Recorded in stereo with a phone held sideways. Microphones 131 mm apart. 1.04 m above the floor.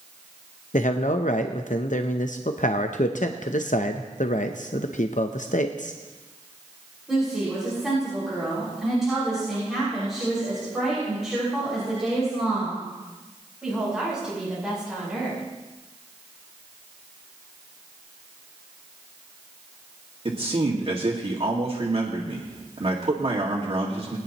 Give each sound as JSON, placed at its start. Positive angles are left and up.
{"t": 0.7, "sound": "a man speaking", "side_deg": 75, "distance_m": 0.7}
{"t": 7.1, "sound": "a woman speaking", "side_deg": -5, "distance_m": 6.0}
{"t": 13.6, "sound": "a woman speaking", "side_deg": -5, "distance_m": 8.0}
{"t": 20.2, "sound": "a man speaking", "side_deg": -45, "distance_m": 1.9}